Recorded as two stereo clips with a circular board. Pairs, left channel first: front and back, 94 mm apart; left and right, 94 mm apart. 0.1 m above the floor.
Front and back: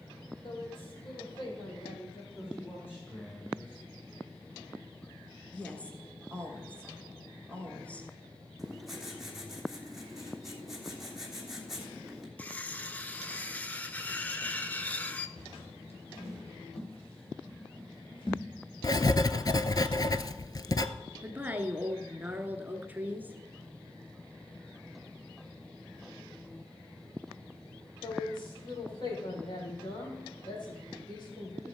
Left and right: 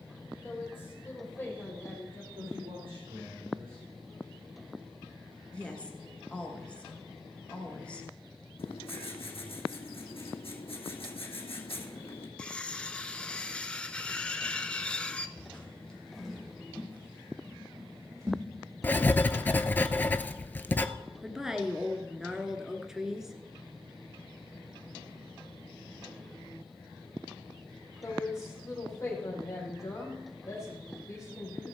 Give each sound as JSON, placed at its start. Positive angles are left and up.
{"t": 0.4, "sound": "a woman speaking", "azimuth_deg": 25, "distance_m": 3.5}
{"t": 2.3, "sound": "a man speaking", "azimuth_deg": -65, "distance_m": 5.5}
{"t": 5.5, "sound": "a woman speaking", "azimuth_deg": 40, "distance_m": 1.3}
{"t": 8.6, "sound": "writing", "azimuth_deg": 95, "distance_m": 3.0}
{"t": 12.4, "sound": "cutlery clinking", "azimuth_deg": 35, "distance_m": 0.6}
{"t": 15.4, "sound": "footsteps", "azimuth_deg": 15, "distance_m": 3.5}
{"t": 18.8, "sound": "writing", "azimuth_deg": 25, "distance_m": 0.6}
{"t": 21.2, "sound": "a woman speaking", "azimuth_deg": -165, "distance_m": 1.1}
{"t": 28.0, "sound": "a woman speaking", "azimuth_deg": 35, "distance_m": 5.0}